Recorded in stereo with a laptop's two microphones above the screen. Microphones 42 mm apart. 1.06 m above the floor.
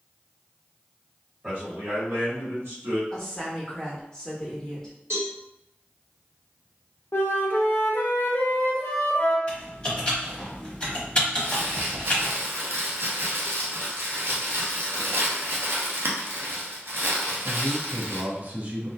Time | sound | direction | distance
1.4 | a man speaking | 35° right (ahead or behind) | 1.1 m
3.1 | a woman speaking | 15° left (ahead or behind) | 1.2 m
5.1 | a cowbell | 85° right | 1.2 m
7.1 | a flute | 60° left (ahead or behind) | 0.6 m
9.5 | typing on a keyboard | 20° left (ahead or behind) | 1.3 m
11.4 | crumpling | 60° right (ahead or behind) | 0.5 m
17.4 | a man speaking | 35° right (ahead or behind) | 0.8 m